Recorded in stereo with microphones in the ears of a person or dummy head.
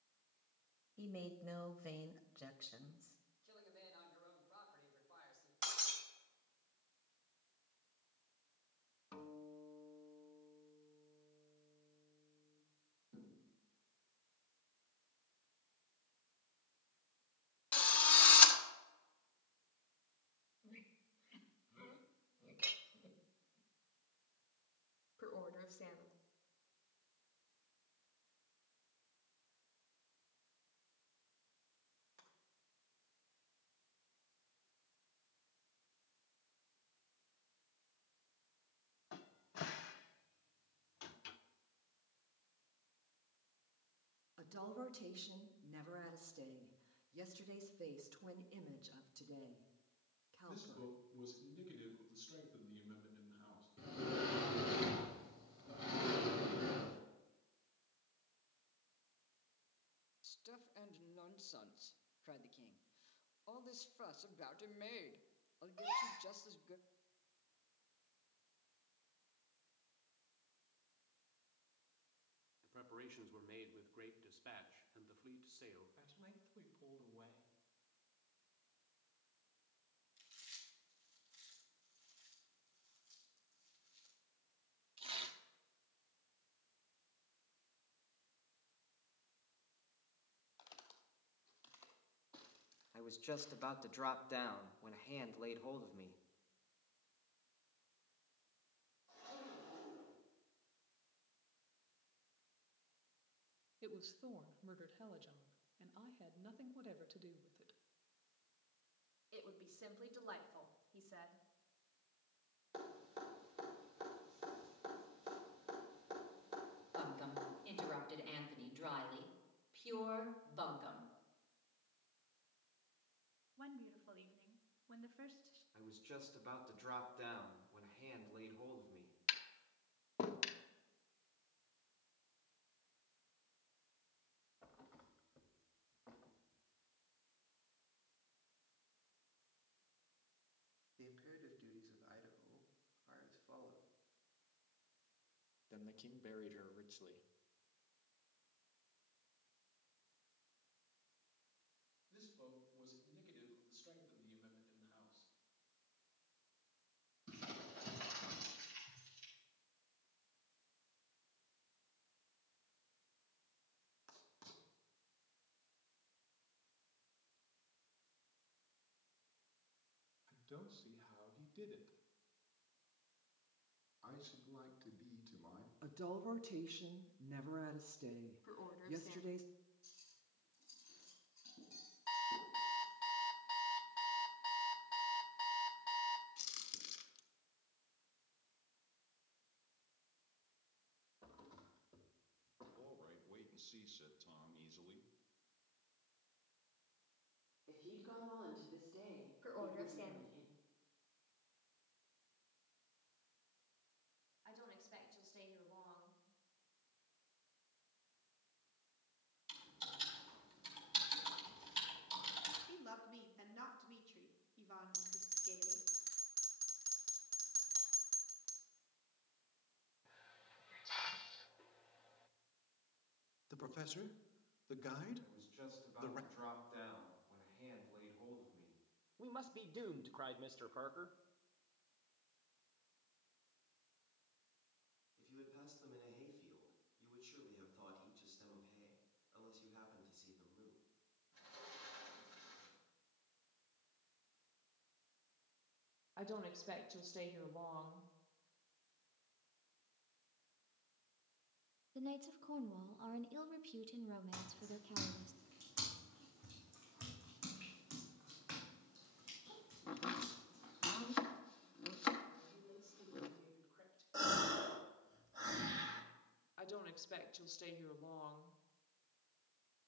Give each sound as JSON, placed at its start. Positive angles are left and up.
{"t": 1.0, "sound": "a woman speaking", "side_deg": -10, "distance_m": 0.7}
{"t": 3.4, "sound": "a man speaking", "side_deg": -85, "distance_m": 3.5}
{"t": 5.6, "sound": "breaking glass", "side_deg": -60, "distance_m": 2.0}
{"t": 9.1, "sound": "a guitar", "side_deg": 5, "distance_m": 1.8}
{"t": 13.1, "sound": "a thud", "side_deg": -75, "distance_m": 3.5}
{"t": 17.7, "sound": "a drill", "side_deg": 10, "distance_m": 1.1}
{"t": 20.6, "sound": "a squeak", "side_deg": -10, "distance_m": 2.0}
{"t": 22.6, "sound": "a clink", "side_deg": -15, "distance_m": 0.6}
{"t": 25.2, "sound": "a woman speaking", "side_deg": 60, "distance_m": 1.0}
{"t": 32.2, "sound": "chopping", "side_deg": -55, "distance_m": 1.4}
{"t": 39.1, "sound": "a cupboard door", "side_deg": 60, "distance_m": 0.5}
{"t": 44.4, "sound": "a woman speaking", "side_deg": -65, "distance_m": 0.9}
{"t": 50.5, "sound": "a man speaking", "side_deg": -55, "distance_m": 4.0}
{"t": 53.8, "sound": "a sliding door", "side_deg": -25, "distance_m": 2.0}
{"t": 60.2, "sound": "a man speaking", "side_deg": 40, "distance_m": 0.6}
{"t": 65.8, "sound": "a gasp", "side_deg": -50, "distance_m": 0.8}
{"t": 72.6, "sound": "a man speaking", "side_deg": -45, "distance_m": 0.8}
{"t": 76.0, "sound": "a woman speaking", "side_deg": -60, "distance_m": 1.9}
{"t": 80.2, "sound": "chewing", "side_deg": -85, "distance_m": 2.0}
{"t": 85.0, "sound": "tearing paper", "side_deg": -25, "distance_m": 0.5}
{"t": 90.6, "sound": "footsteps", "side_deg": 20, "distance_m": 1.7}
{"t": 92.9, "sound": "a man speaking", "side_deg": 15, "distance_m": 0.7}
{"t": 99.1, "sound": "a zipper", "side_deg": -70, "distance_m": 4.0}
{"t": 103.8, "sound": "a woman speaking", "side_deg": -40, "distance_m": 0.8}
{"t": 109.3, "sound": "a woman speaking", "side_deg": -70, "distance_m": 1.3}
{"t": 112.7, "sound": "dripping", "side_deg": -40, "distance_m": 4.5}
{"t": 117.0, "sound": "a woman speaking", "side_deg": -40, "distance_m": 3.5}
{"t": 123.6, "sound": "a woman speaking", "side_deg": -60, "distance_m": 0.7}
{"t": 125.7, "sound": "a man speaking", "side_deg": -50, "distance_m": 1.2}
{"t": 129.3, "sound": "tapping", "side_deg": 45, "distance_m": 0.7}
{"t": 134.6, "sound": "a thud", "side_deg": -5, "distance_m": 0.9}
{"t": 141.0, "sound": "a man speaking", "side_deg": -80, "distance_m": 1.6}
{"t": 145.7, "sound": "a man speaking", "side_deg": 45, "distance_m": 0.8}
{"t": 152.1, "sound": "a man speaking", "side_deg": -70, "distance_m": 5.5}
{"t": 157.3, "sound": "crumpling", "side_deg": -60, "distance_m": 4.5}
{"t": 164.1, "sound": "writing", "side_deg": -80, "distance_m": 1.4}
{"t": 170.3, "sound": "a man speaking", "side_deg": -35, "distance_m": 1.5}
{"t": 174.0, "sound": "a man speaking", "side_deg": -20, "distance_m": 3.0}
{"t": 175.8, "sound": "a woman speaking", "side_deg": -40, "distance_m": 0.5}
{"t": 178.4, "sound": "a woman speaking", "side_deg": 70, "distance_m": 1.1}
{"t": 179.8, "sound": "cutlery clinking", "side_deg": -50, "distance_m": 5.0}
{"t": 182.1, "sound": "an alarm clock", "side_deg": 10, "distance_m": 1.5}
{"t": 186.4, "sound": "a crack", "side_deg": 40, "distance_m": 1.3}
{"t": 191.2, "sound": "a thud", "side_deg": -30, "distance_m": 1.6}
{"t": 192.8, "sound": "a man speaking", "side_deg": -45, "distance_m": 1.1}
{"t": 197.7, "sound": "a woman speaking", "side_deg": -80, "distance_m": 3.0}
{"t": 199.4, "sound": "a woman speaking", "side_deg": -85, "distance_m": 3.0}
{"t": 204.4, "sound": "a woman speaking", "side_deg": -50, "distance_m": 3.0}
{"t": 209.5, "sound": "typing on a keyboard", "side_deg": -35, "distance_m": 4.0}
{"t": 212.7, "sound": "a woman speaking", "side_deg": -45, "distance_m": 2.0}
{"t": 214.9, "sound": "a bell", "side_deg": -65, "distance_m": 1.5}
{"t": 220.1, "sound": "a hiss", "side_deg": 0, "distance_m": 0.5}
{"t": 223.5, "sound": "a man speaking", "side_deg": 60, "distance_m": 0.8}
{"t": 225.2, "sound": "a man speaking", "side_deg": -70, "distance_m": 5.0}
{"t": 229.2, "sound": "a man speaking", "side_deg": -20, "distance_m": 0.7}
{"t": 235.2, "sound": "a man speaking", "side_deg": -60, "distance_m": 4.5}
{"t": 241.3, "sound": "a sliding door", "side_deg": -80, "distance_m": 1.6}
{"t": 246.2, "sound": "a woman speaking", "side_deg": -20, "distance_m": 0.9}
{"t": 251.9, "sound": "a woman speaking", "side_deg": -40, "distance_m": 0.6}
{"t": 254.3, "sound": "footsteps", "side_deg": -70, "distance_m": 4.5}
{"t": 259.9, "sound": "chopping", "side_deg": 5, "distance_m": 1.0}
{"t": 262.3, "sound": "a woman speaking", "side_deg": -80, "distance_m": 4.5}
{"t": 264.1, "sound": "a gasp", "side_deg": -25, "distance_m": 1.7}
{"t": 266.6, "sound": "a woman speaking", "side_deg": 50, "distance_m": 0.9}